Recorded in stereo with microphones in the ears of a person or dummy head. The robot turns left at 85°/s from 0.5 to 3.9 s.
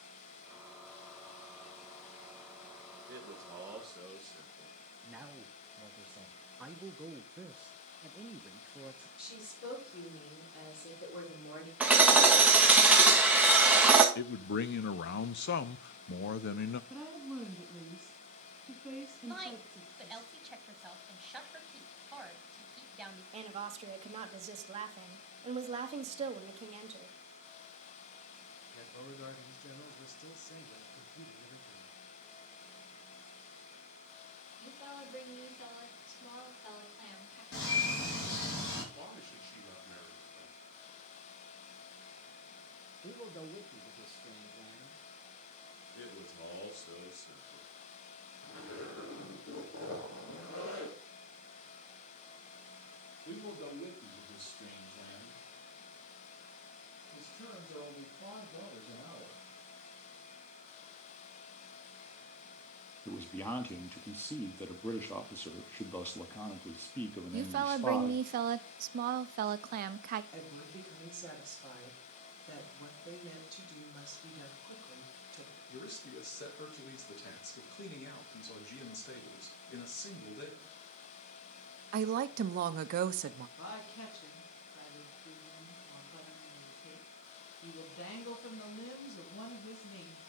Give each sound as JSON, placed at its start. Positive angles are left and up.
{"t": 3.1, "sound": "a man speaking", "azimuth_deg": -115, "distance_m": 2.0}
{"t": 5.0, "sound": "a man speaking", "side_deg": -10, "distance_m": 0.6}
{"t": 9.2, "sound": "a woman speaking", "side_deg": 80, "distance_m": 5.5}
{"t": 11.8, "sound": "hammering", "side_deg": -10, "distance_m": 1.5}
{"t": 14.2, "sound": "a man speaking", "side_deg": 60, "distance_m": 0.5}
{"t": 16.9, "sound": "a woman speaking", "side_deg": 0, "distance_m": 2.0}
{"t": 19.2, "sound": "a woman speaking", "side_deg": 0, "distance_m": 1.7}
{"t": 23.3, "sound": "a woman speaking", "side_deg": -35, "distance_m": 1.3}
{"t": 28.7, "sound": "a man speaking", "side_deg": 75, "distance_m": 1.3}
{"t": 34.6, "sound": "a woman speaking", "side_deg": 45, "distance_m": 5.0}
{"t": 37.5, "sound": "a bird", "side_deg": 60, "distance_m": 4.5}
{"t": 38.9, "sound": "a man speaking", "side_deg": 75, "distance_m": 5.5}
{"t": 43.0, "sound": "a man speaking", "side_deg": 25, "distance_m": 1.3}
{"t": 46.0, "sound": "a man speaking", "side_deg": 70, "distance_m": 2.0}
{"t": 48.4, "sound": "a zipper", "side_deg": 85, "distance_m": 2.5}
{"t": 53.2, "sound": "a man speaking", "side_deg": 60, "distance_m": 3.5}
{"t": 57.1, "sound": "a man speaking", "side_deg": 75, "distance_m": 3.0}
{"t": 63.0, "sound": "a man speaking", "side_deg": 10, "distance_m": 1.0}
{"t": 67.3, "sound": "a woman speaking", "side_deg": -55, "distance_m": 0.6}
{"t": 70.3, "sound": "a woman speaking", "side_deg": 20, "distance_m": 4.0}
{"t": 75.7, "sound": "a man speaking", "side_deg": 55, "distance_m": 3.0}
{"t": 81.9, "sound": "a woman speaking", "side_deg": -60, "distance_m": 0.6}
{"t": 83.6, "sound": "a woman speaking", "side_deg": 80, "distance_m": 2.5}